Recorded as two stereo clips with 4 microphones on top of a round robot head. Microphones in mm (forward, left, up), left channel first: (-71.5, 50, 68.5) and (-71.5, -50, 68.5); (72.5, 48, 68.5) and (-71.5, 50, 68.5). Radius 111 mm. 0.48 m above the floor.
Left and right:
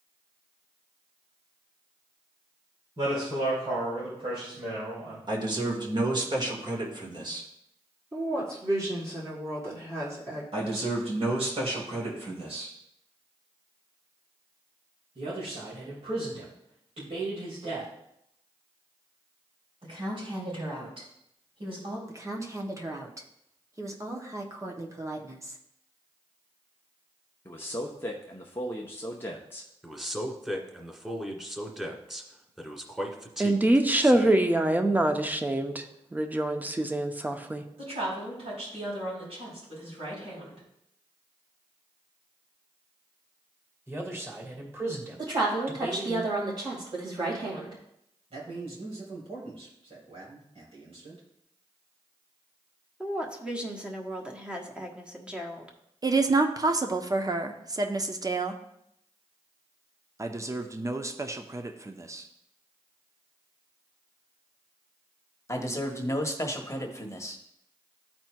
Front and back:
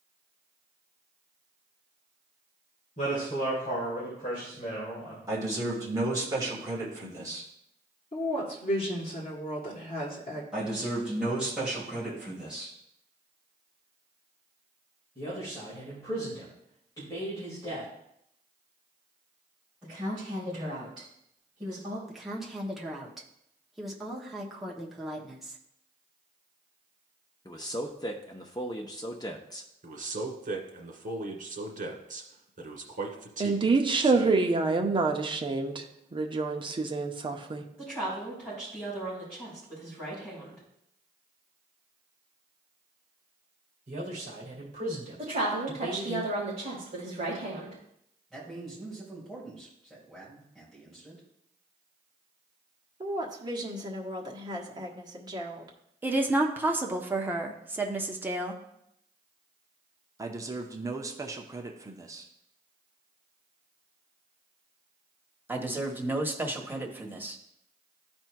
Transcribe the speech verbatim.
Let us fill our car with the precious metal. I deserved no special credit for this. Who wants visions in a world that has ag- I deserved no special credit for this. The other side had imprisoned him, debated his death. The Count handed her out. He was all the Count handed her out. He was all high courtly politeness. It was so thick and the foliage so dense. It was so thick and the foliage so dense that it was quite fatiguing. Indeed, Cherie, I am not ashamed, rejoined Suzanne softly. The traveler touched the other on the chest with his right hand. The other side had imprisoned him. The traveler touched the other on the chest with his right hand. That means news of importance, said Webb at the instant. Who wants visions in a world that has Agnes and Gerald? It is not possible for her, said Missus Dale. I deserved no special credit for this. I deserved no special credit for this.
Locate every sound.
3.0 s a man speaking: 40° right, 4 m; by 5.2 s 55° right, 2.5 m
5.3 s a man speaking: 115° right, 2 m
8.1 s a woman speaking: 35° right, 1.6 m
10.5 s a man speaking: 95° right, 3 m
15.2 s a man speaking: 65° right, 2.5 m
19.8 s a woman speaking: 95° right, 3 m
22.1 s a woman speaking: 95° right, 1.2 m
27.4 s a man speaking: 40° left, 0.7 m
29.8 s a man speaking: 175° right, 1.9 m
33.4 s a woman speaking: 155° right, 0.8 m
37.8 s a woman speaking: 85° right, 4.5 m
43.9 s a man speaking: 155° right, 2.5 m
45.2 s a woman speaking: 125° right, 2.5 m
48.3 s a man speaking: 90° right, 3 m
53.0 s a woman speaking: 160° right, 1.4 m
56.0 s a woman speaking: 110° right, 0.8 m
60.2 s a man speaking: 130° right, 0.8 m
65.5 s a man speaking: 115° left, 1.4 m